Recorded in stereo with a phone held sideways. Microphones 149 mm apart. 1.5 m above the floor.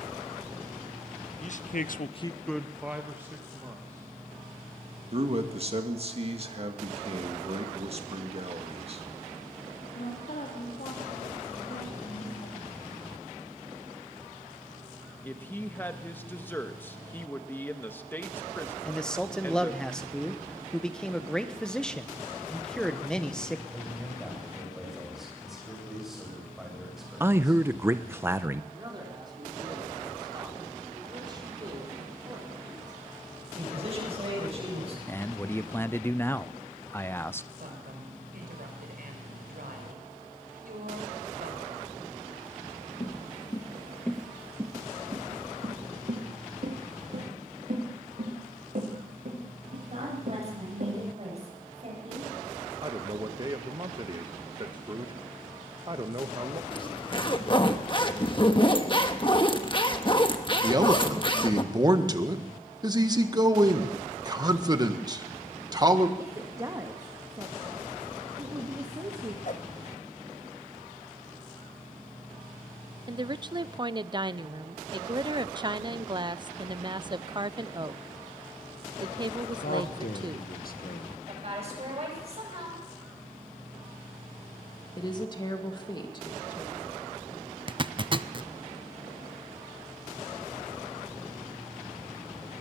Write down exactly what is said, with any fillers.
These cakes will keep good five or six months. Through it, the seven seas have become great whispering galleries. If he had his deserts, he would be in the state's prison. And the Sultan and loved Hassebu, who became a great physician and cured many sick people. I heard a great clattering. And what do you plan to do now? I asked. I don't know how long. The elephant, being born to it, is easygoing, confident, tolerant. It does. It would be associated. In the richly appointed dining room, a glitter of china and glass and a massive carven oak. The table was laid for two. I've got to square away somehow. It is a terrible fate.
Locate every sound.
1.4 s a man speaking: 55° left (ahead or behind), 1.0 m; by 4.1 s 20° right (ahead or behind), 3 m
5.1 s a man speaking: 45° right (ahead or behind), 1.9 m
9.9 s a woman speaking: 75° left (ahead or behind), 3.5 m
15.2 s a woman speaking: 15° left (ahead or behind), 1.5 m
18.9 s a man speaking: 5° left (ahead or behind), 1.3 m
23.7 s a man speaking: centre (ahead or behind), 8.5 m
27.2 s a man speaking: 15° right (ahead or behind), 0.7 m
28.7 s a man speaking: 30° right (ahead or behind), 4 m
33.5 s a man speaking: 40° right (ahead or behind), 9 m
35.1 s a man speaking: 15° left (ahead or behind), 0.6 m
37.6 s a woman speaking: 75° right (ahead or behind), 5.5 m
43.0 s footsteps: 45° left (ahead or behind), 2 m; by 50.9 s 60° right (ahead or behind), 9.5 m
49.9 s a woman speaking: 50° right (ahead or behind), 8.5 m
52.8 s a man speaking: 30° right (ahead or behind), 1.2 m
56.7 s a zipper: 35° left (ahead or behind), 1.2 m
60.6 s a man speaking: 25° right (ahead or behind), 1.5 m
66.2 s a woman speaking: 25° right (ahead or behind), 1.8 m
69.5 s a whoosh: 55° left (ahead or behind), 0.9 m
73.1 s a woman speaking: 30° right (ahead or behind), 0.6 m
79.6 s a man speaking: 75° left (ahead or behind), 1.7 m
81.3 s a woman speaking: 45° right (ahead or behind), 10 m
85.0 s a woman speaking: 30° left (ahead or behind), 2.5 m
87.7 s a zipper: 35° right (ahead or behind), 0.6 m